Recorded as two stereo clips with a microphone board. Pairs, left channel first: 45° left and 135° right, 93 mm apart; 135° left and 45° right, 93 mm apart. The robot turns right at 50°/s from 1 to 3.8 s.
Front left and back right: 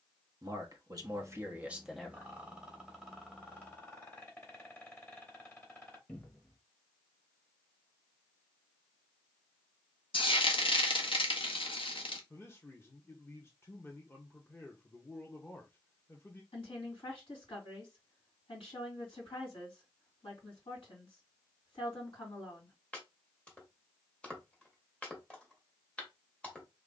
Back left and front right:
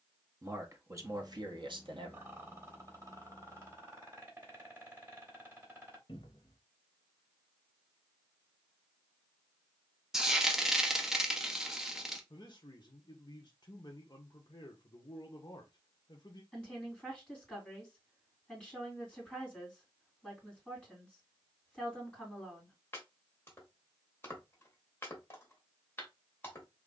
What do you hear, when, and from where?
0.4 s a man speaking: 95° right, 0.9 m; by 2.3 s 30° right, 0.9 m
2.1 s a rattle: 85° right, 1.5 m; by 6.0 s 5° right, 1.5 m
6.1 s a cupboard door: 120° left, 1.0 m
10.1 s frying: 40° left, 0.8 m
12.3 s a man speaking: 105° left, 0.7 m
16.5 s a woman speaking: 50° left, 2.5 m
22.9 s chopping: 105° left, 1.3 m